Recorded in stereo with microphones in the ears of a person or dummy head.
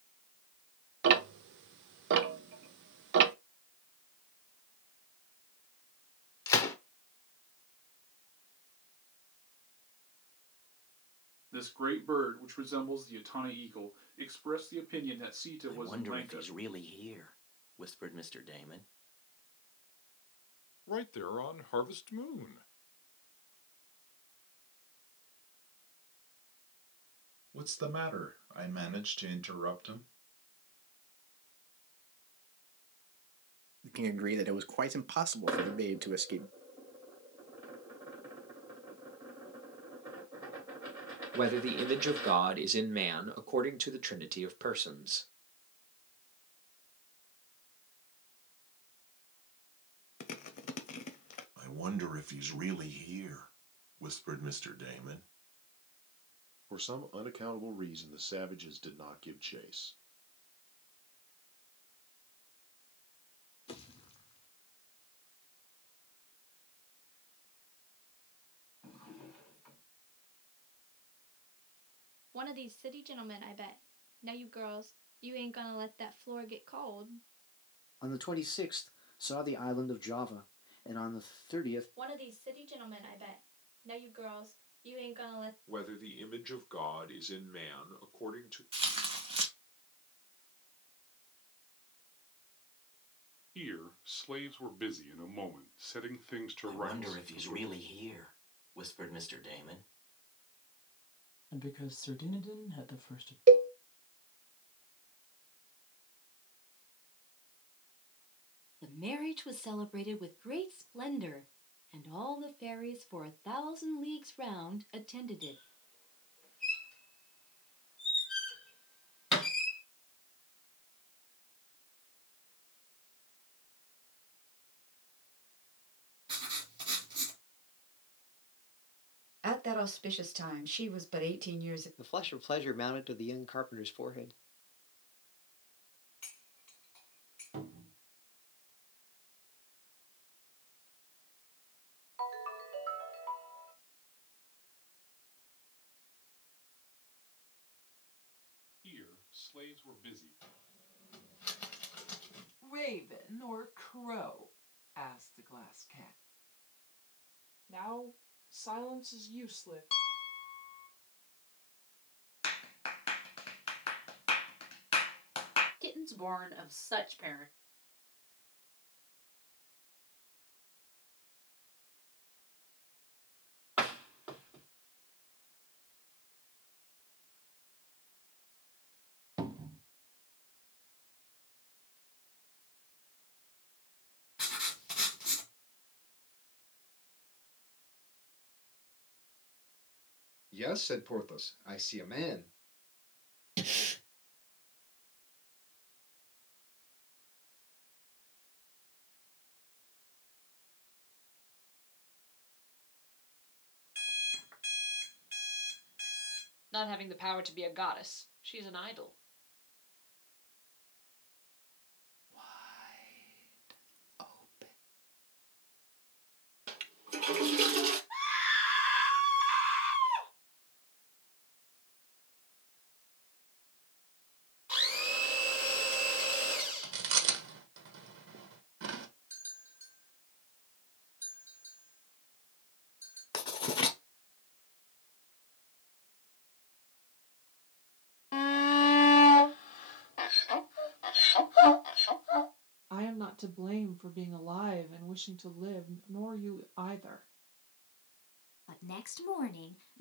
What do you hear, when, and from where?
1.0 s ticking: 55° right (ahead or behind), 0.6 m
6.5 s a gunshot: 20° left (ahead or behind), 1.0 m
11.5 s a man speaking: 20° right (ahead or behind), 2 m
15.7 s a man speaking: 10° left (ahead or behind), 0.8 m
20.9 s a man speaking: 65° left (ahead or behind), 0.6 m
27.5 s a man speaking: 65° right (ahead or behind), 1.4 m
33.8 s a man speaking: 60° right (ahead or behind), 0.6 m
35.5 s a dropped coin: 10° right (ahead or behind), 3 m
41.3 s a man speaking: 40° right (ahead or behind), 0.9 m
50.2 s chewing: 40° left (ahead or behind), 0.8 m
51.6 s a man speaking: 70° right (ahead or behind), 1.4 m
56.7 s a man speaking: 30° right (ahead or behind), 0.9 m
63.7 s a pop: 25° left (ahead or behind), 0.7 m
68.8 s a drawer: 5° right (ahead or behind), 2.5 m
72.3 s a woman speaking: 45° right (ahead or behind), 0.9 m
78.0 s a man speaking: 15° left (ahead or behind), 0.6 m
82.0 s a woman speaking: 40° right (ahead or behind), 2 m
85.7 s a man speaking: 10° left (ahead or behind), 1.5 m
88.7 s tearing paper: 35° right (ahead or behind), 1.0 m
93.5 s a man speaking: 5° right (ahead or behind), 1.2 m
96.6 s a man speaking: 10° left (ahead or behind), 3.5 m
101.5 s a woman speaking: 15° left (ahead or behind), 1.4 m
103.5 s a cowbell: 35° right (ahead or behind), 0.7 m
108.8 s a woman speaking: 5° left (ahead or behind), 1.7 m
115.4 s a squeak: centre (ahead or behind), 1.4 m
119.3 s a thud: 5° left (ahead or behind), 3 m
126.3 s writing: 20° right (ahead or behind), 2.0 m
129.4 s a woman speaking: 40° right (ahead or behind), 1.7 m
132.0 s a man speaking: 40° left (ahead or behind), 0.6 m
136.2 s cutlery clinking: 5° left (ahead or behind), 2.5 m
137.5 s a cupboard door: 45° right (ahead or behind), 1.5 m
142.2 s a ringtone: 60° right (ahead or behind), 1.3 m
148.8 s a man speaking: 10° left (ahead or behind), 3.5 m
150.4 s a cupboard door: 15° left (ahead or behind), 1.8 m
152.6 s a woman speaking: 10° left (ahead or behind), 1.8 m
157.7 s a woman speaking: centre (ahead or behind), 2.5 m
159.9 s a piano: 35° left (ahead or behind), 0.7 m
162.4 s a clap: 25° left (ahead or behind), 1.3 m
165.8 s a woman speaking: 10° right (ahead or behind), 2 m
173.8 s a door slam: 5° right (ahead or behind), 2.5 m
179.4 s a cupboard door: 15° right (ahead or behind), 0.5 m
184.4 s writing: 5° left (ahead or behind), 1.9 m
190.5 s a man speaking: 10° left (ahead or behind), 1.8 m
193.6 s breathing: 35° right (ahead or behind), 0.9 m
203.9 s an alarm clock: 15° right (ahead or behind), 1.6 m
206.7 s a woman speaking: 5° left (ahead or behind), 1.8 m
212.3 s whispering: 60° right (ahead or behind), 0.9 m
216.7 s a toilet flushing: 35° right (ahead or behind), 0.9 m
218.1 s a scream: 5° right (ahead or behind), 3.5 m
224.7 s a blender: centre (ahead or behind), 3 m
226.8 s chewing: 60° right (ahead or behind), 1.3 m
229.3 s a bell: 20° right (ahead or behind), 2.5 m
233.3 s writing: 25° left (ahead or behind), 0.8 m
238.3 s a shout: 45° left (ahead or behind), 0.8 m
242.9 s a woman speaking: 25° right (ahead or behind), 0.8 m
248.7 s a woman speaking: 50° left (ahead or behind), 0.8 m